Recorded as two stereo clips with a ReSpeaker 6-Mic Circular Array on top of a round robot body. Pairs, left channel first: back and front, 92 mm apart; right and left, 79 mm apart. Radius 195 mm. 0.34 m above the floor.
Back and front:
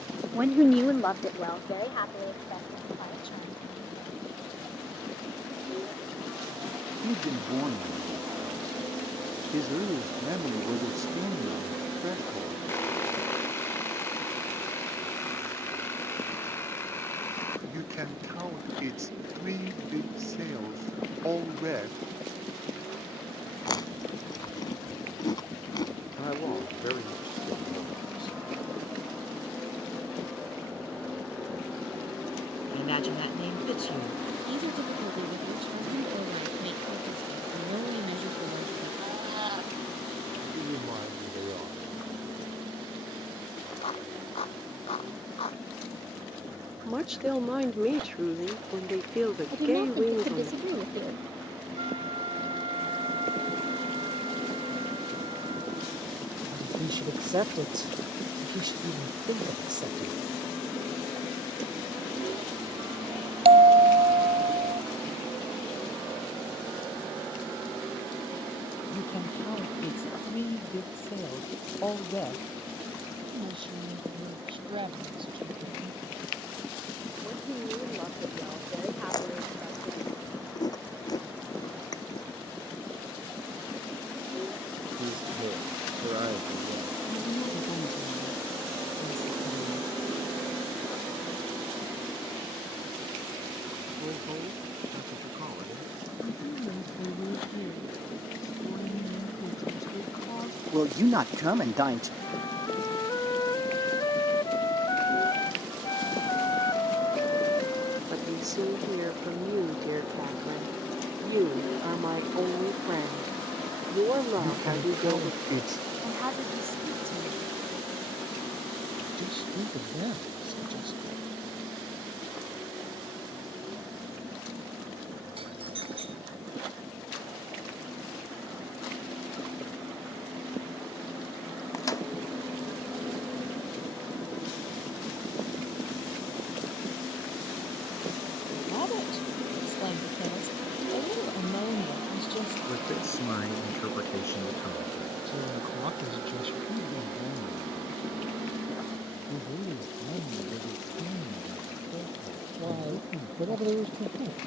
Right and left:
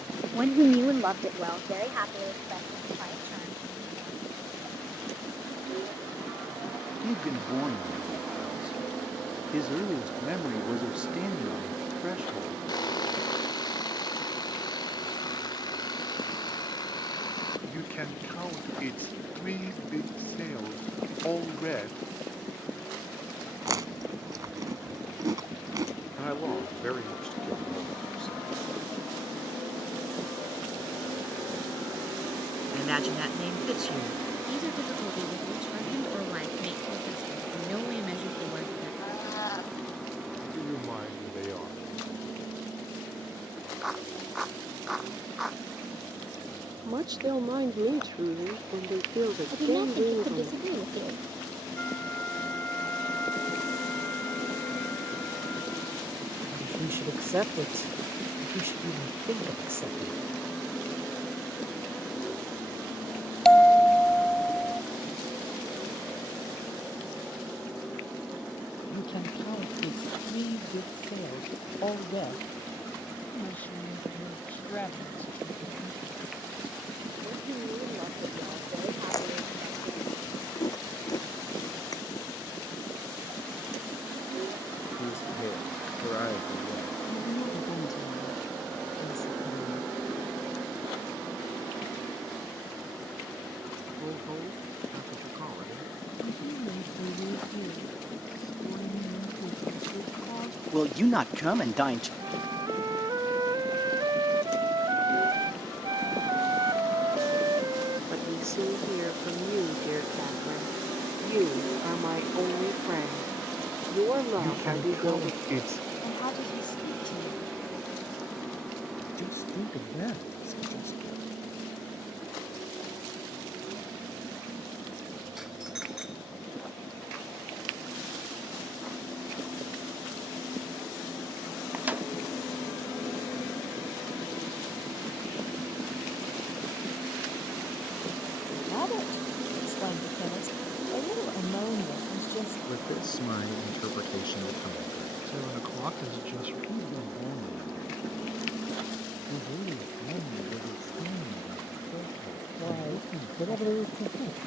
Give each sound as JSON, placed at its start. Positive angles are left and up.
{"t": 0.3, "sound": "a woman speaking", "azimuth_deg": 30}
{"t": 7.0, "sound": "a man speaking", "azimuth_deg": 20}
{"t": 12.7, "sound": "sawing", "azimuth_deg": -115}
{"t": 17.7, "sound": "a man speaking", "azimuth_deg": -35}
{"t": 23.6, "sound": "chewing", "azimuth_deg": 135}
{"t": 26.2, "sound": "a man speaking", "azimuth_deg": -170}
{"t": 32.7, "sound": "a man speaking", "azimuth_deg": 170}
{"t": 34.5, "sound": "a woman speaking", "azimuth_deg": 10}
{"t": 39.0, "sound": "a cat meowing", "azimuth_deg": -35}
{"t": 40.4, "sound": "a man speaking", "azimuth_deg": 5}
{"t": 43.8, "sound": "a clap", "azimuth_deg": 175}
{"t": 46.9, "sound": "a woman speaking", "azimuth_deg": 85}
{"t": 49.5, "sound": "a woman speaking", "azimuth_deg": 50}
{"t": 51.8, "sound": "a flute", "azimuth_deg": -20}
{"t": 56.5, "sound": "a woman speaking", "azimuth_deg": 35}
{"t": 63.5, "sound": "a bell", "azimuth_deg": -5}
{"t": 68.9, "sound": "a man speaking", "azimuth_deg": -115}
{"t": 73.2, "sound": "a woman speaking", "azimuth_deg": -20}
{"t": 77.2, "sound": "a woman speaking", "azimuth_deg": 85}
{"t": 79.1, "sound": "chewing", "azimuth_deg": -135}
{"t": 85.0, "sound": "a man speaking", "azimuth_deg": -35}
{"t": 87.1, "sound": "a woman speaking", "azimuth_deg": -130}
{"t": 94.0, "sound": "a woman speaking", "azimuth_deg": 35}
{"t": 96.2, "sound": "a woman speaking", "azimuth_deg": -130}
{"t": 100.7, "sound": "a man speaking", "azimuth_deg": 0}
{"t": 102.2, "sound": "a flute", "azimuth_deg": 130}
{"t": 108.1, "sound": "a woman speaking", "azimuth_deg": 40}
{"t": 114.4, "sound": "a man speaking", "azimuth_deg": 40}
{"t": 116.0, "sound": "a woman speaking", "azimuth_deg": -65}
{"t": 119.2, "sound": "a man speaking", "azimuth_deg": -30}
{"t": 125.4, "sound": "a doorbell", "azimuth_deg": 5}
{"t": 131.7, "sound": "a microwave", "azimuth_deg": 150}
{"t": 138.5, "sound": "a woman speaking", "azimuth_deg": -150}
{"t": 142.7, "sound": "a man speaking", "azimuth_deg": -120}
{"t": 145.3, "sound": "a man speaking", "azimuth_deg": 20}
{"t": 146.7, "sound": "a man speaking", "azimuth_deg": -135}
{"t": 152.6, "sound": "a man speaking", "azimuth_deg": -35}